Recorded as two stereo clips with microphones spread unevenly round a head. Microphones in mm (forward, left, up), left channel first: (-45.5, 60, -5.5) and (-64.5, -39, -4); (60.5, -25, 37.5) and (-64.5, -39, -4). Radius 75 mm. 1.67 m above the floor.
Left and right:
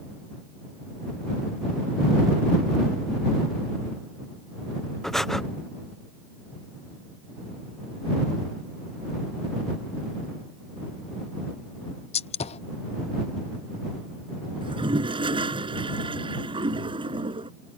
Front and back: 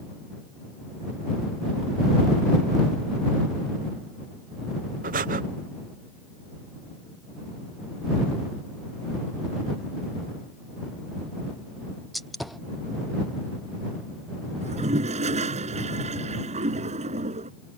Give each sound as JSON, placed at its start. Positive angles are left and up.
{"t": 5.0, "sound": "breathing", "azimuth_deg": 165}
{"t": 12.1, "sound": "a gunshot", "azimuth_deg": 90}
{"t": 14.6, "sound": "a toilet flushing", "azimuth_deg": -135}